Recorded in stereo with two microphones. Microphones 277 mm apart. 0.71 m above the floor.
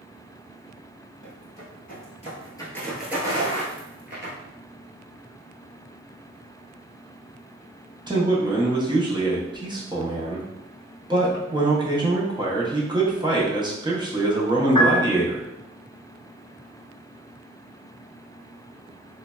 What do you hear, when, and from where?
1.2 s footsteps: 45° left (ahead or behind), 1.2 m; by 4.4 s 45° right (ahead or behind), 1.0 m
8.1 s a man speaking: 15° right (ahead or behind), 0.7 m
14.8 s a piano: 20° left (ahead or behind), 1.3 m